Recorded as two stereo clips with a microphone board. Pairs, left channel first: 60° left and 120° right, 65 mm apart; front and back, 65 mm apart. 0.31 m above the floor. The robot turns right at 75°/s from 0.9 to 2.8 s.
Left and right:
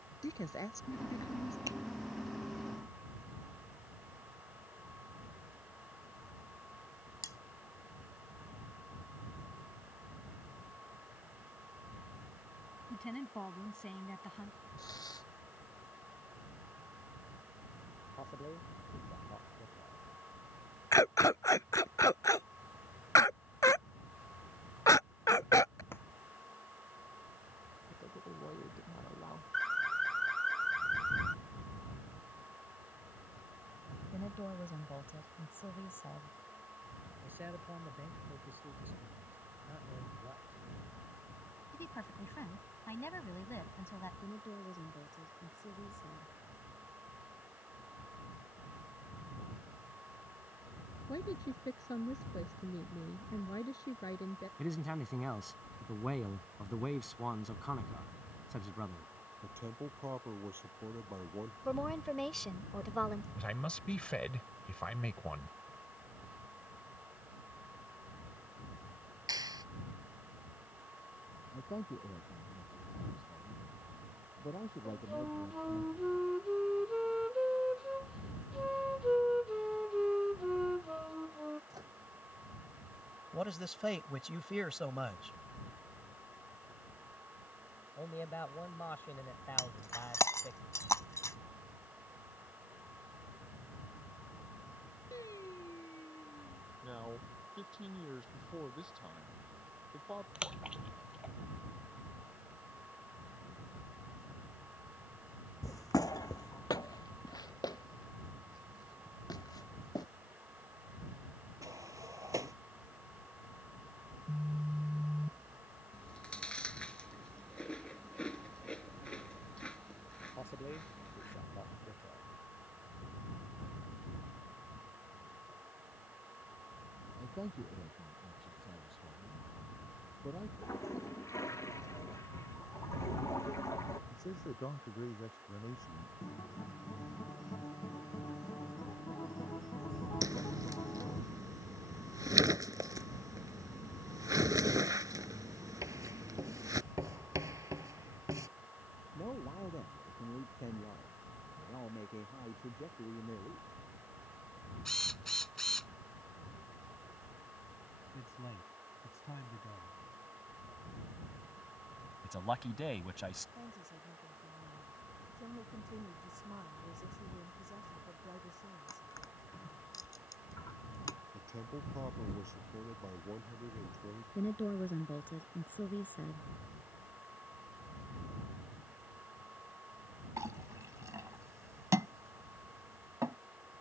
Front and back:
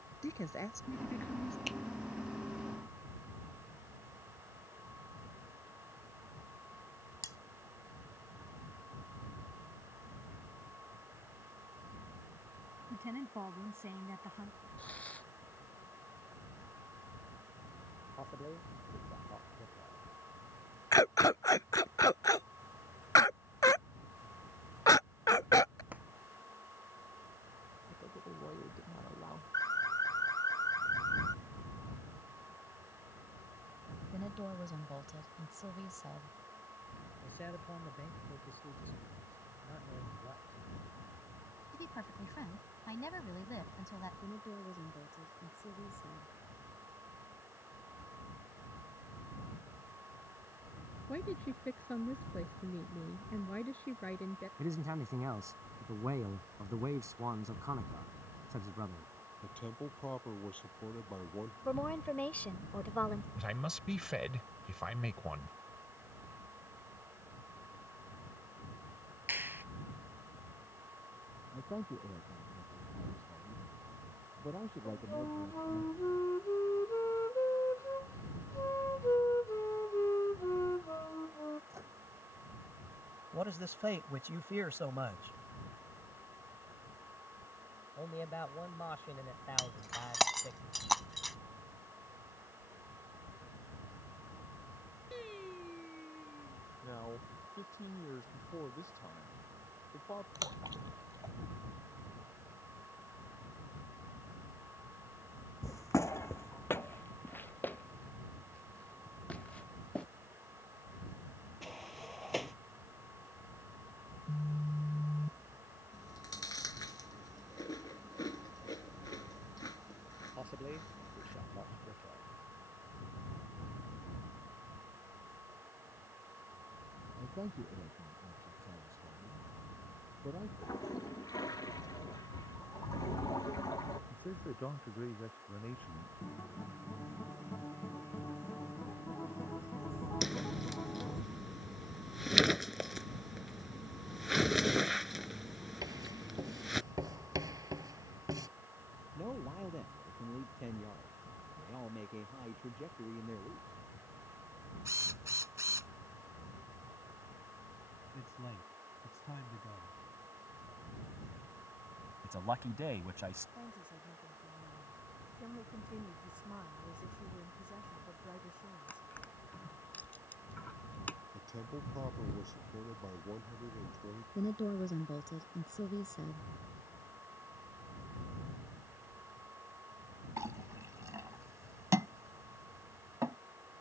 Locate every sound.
0.2 s a woman speaking: 35° left; by 1.6 s 85° left
1.7 s a finger snap: 95° right; by 1.8 s 85° right
7.2 s cutlery clinking: 30° left
12.9 s a woman speaking: 135° left
14.8 s a hiss: 70° left
18.2 s a man speaking: 55° left
20.9 s a dog barking: 25° left
25.9 s a pop: 115° left
27.9 s a woman speaking: 35° left
29.5 s an alarm: 25° right
34.1 s a woman speaking: 95° left
37.2 s a man speaking: 60° right
41.7 s a woman speaking: 20° left
44.2 s a woman speaking: 45° left
51.1 s a woman speaking: 65° left
54.6 s a man speaking: 150° left
59.4 s a man speaking: 70° right
61.6 s a woman speaking: 20° right
63.4 s a man speaking: 110° left
69.3 s a clap: 120° right
71.5 s a man speaking: 65° left
74.8 s a flute: 40° right
81.7 s a microwave: 135° right
83.3 s a man speaking: 160° left
88.0 s a man speaking: 30° left
89.6 s breaking glass: 90° left
95.1 s singing: 85° left
96.8 s a man speaking: 45° right
100.3 s a splash: 165° left
105.6 s footsteps: 30° left; by 110.1 s 70° left
111.6 s a sliding door: 90° right
114.1 s a phone buzzing: 40° right
115.9 s chewing: 15° right
120.3 s a man speaking: 110° left
127.2 s a man speaking: 150° left
130.6 s a toilet flushing: 20° left
134.1 s a man speaking: 65° left
136.2 s a guitar: 50° left
140.2 s a whoosh: 95° right
145.8 s writing: 155° right
149.2 s a man speaking: 95° left
154.8 s a drill: 140° left
158.1 s a man speaking: 30° left
162.2 s a man speaking: 145° left
163.6 s a woman speaking: 110° right
168.9 s crushing: 65° left
171.3 s a man speaking: 160° right
174.3 s a woman speaking: straight ahead
180.4 s a clink: 150° right